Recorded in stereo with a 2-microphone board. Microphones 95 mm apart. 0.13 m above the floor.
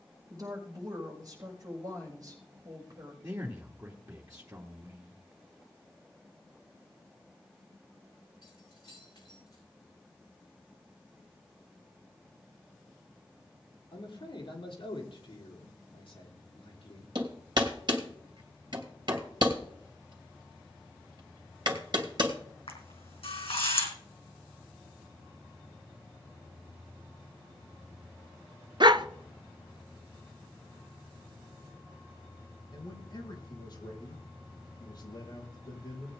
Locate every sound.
0.3 s a woman speaking: 40° right (ahead or behind), 6.5 m
3.2 s a man speaking: 35° right (ahead or behind), 2.5 m
8.4 s keys jangling: 50° left (ahead or behind), 7 m
13.9 s a man speaking: 60° left (ahead or behind), 4 m
17.1 s hammering: 55° right (ahead or behind), 2.5 m
22.7 s a camera shutter: 80° left, 4 m
28.8 s a dog barking: 55° right (ahead or behind), 0.6 m
32.7 s a man speaking: 45° left (ahead or behind), 4.5 m